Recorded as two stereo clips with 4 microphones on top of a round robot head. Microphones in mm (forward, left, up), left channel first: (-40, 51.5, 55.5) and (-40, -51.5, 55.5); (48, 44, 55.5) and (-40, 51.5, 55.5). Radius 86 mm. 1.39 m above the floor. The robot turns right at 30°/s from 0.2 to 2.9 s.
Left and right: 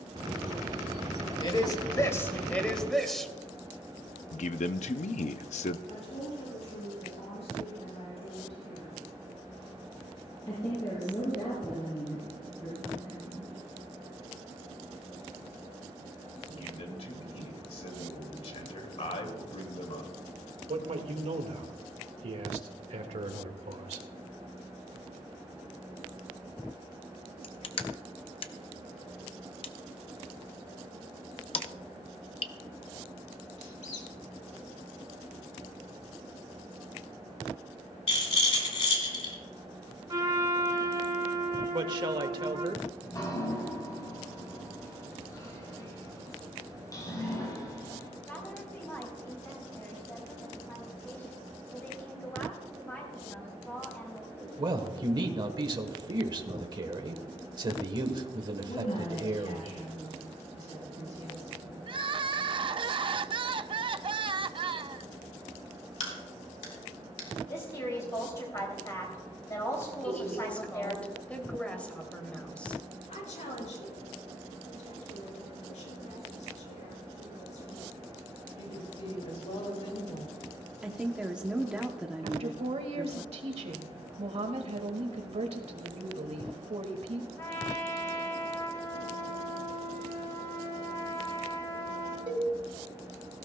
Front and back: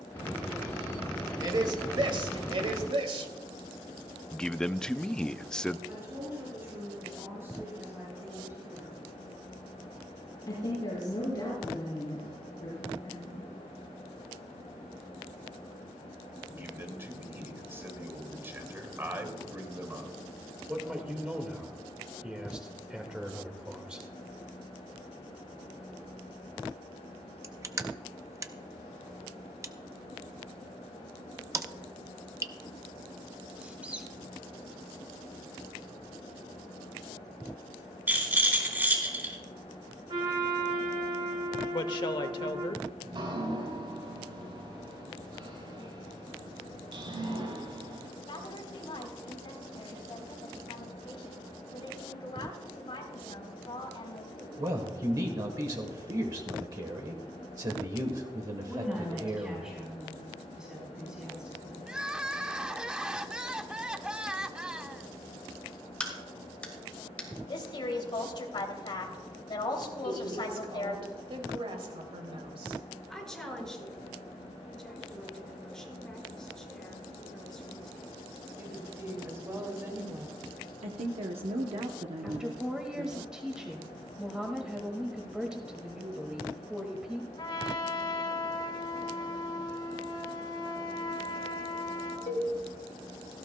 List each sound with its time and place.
1.4 s a man speaking: 130° left, 1.9 m; by 3.3 s straight behind, 1.9 m
4.3 s a man speaking: 75° left, 0.5 m
5.9 s a woman speaking: 110° left, 6 m
10.5 s a woman speaking: 35° left, 6 m
16.5 s a man speaking: 110° left, 2.5 m
20.7 s a man speaking: 105° right, 1.8 m
27.4 s crushing: 120° left, 0.7 m
33.6 s a squeak: 100° left, 2.0 m
38.1 s a rattle: 110° left, 3.5 m
40.1 s a trumpet: 145° right, 3 m
41.7 s a woman speaking: 40° right, 0.9 m
43.0 s dripping: 145° left, 6.5 m
48.2 s a woman speaking: 20° left, 4 m
54.6 s a man speaking: 135° right, 1.3 m
58.7 s a woman speaking: 90° left, 5 m
61.9 s crying: 110° right, 0.5 m
66.0 s a crack: 70° left, 3 m
67.5 s a woman speaking: 25° left, 3 m
70.0 s a woman speaking: 170° left, 3 m
73.1 s a woman speaking: 80° left, 5 m
78.6 s a woman speaking: 115° left, 2 m
80.8 s a woman speaking: 170° right, 0.8 m
82.2 s a woman speaking: 105° right, 2.0 m
87.4 s a trumpet: 25° left, 2 m
92.3 s a cowbell: 30° right, 1.9 m